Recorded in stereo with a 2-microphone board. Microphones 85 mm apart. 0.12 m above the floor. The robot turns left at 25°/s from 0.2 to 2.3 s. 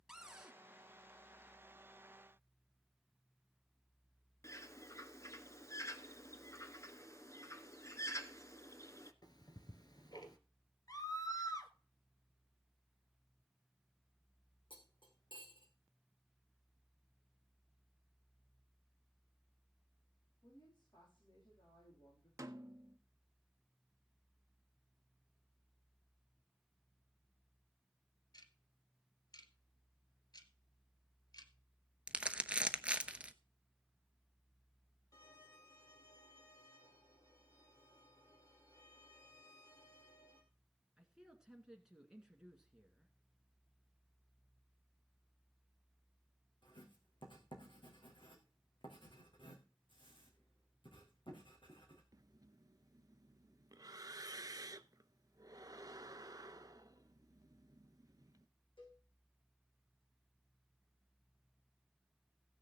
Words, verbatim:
William's fascinated eye wandered from I feel tempted to introduce here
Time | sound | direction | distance
0.1 | a cupboard door | 10° right (ahead or behind) | 0.8 m
4.4 | a bird | 35° left (ahead or behind) | 1.1 m
9.2 | ticking | 50° left (ahead or behind) | 1.5 m
10.9 | a scream | 45° left (ahead or behind) | 1.6 m
14.7 | cutlery clinking | 75° left (ahead or behind) | 5.5 m
20.4 | a woman speaking | 65° left (ahead or behind) | 7.5 m
22.4 | a snare drum | 40° right (ahead or behind) | 0.9 m
28.3 | ticking | 50° left (ahead or behind) | 1.2 m
32.1 | crumpling | 15° right (ahead or behind) | 0.8 m
35.1 | a violin | 40° left (ahead or behind) | 3.5 m
41.0 | a man speaking | 10° right (ahead or behind) | 1.6 m
46.6 | writing | 70° left (ahead or behind) | 3.5 m
52.1 | breathing | 45° right (ahead or behind) | 0.6 m
58.8 | a cowbell | 70° left (ahead or behind) | 6.5 m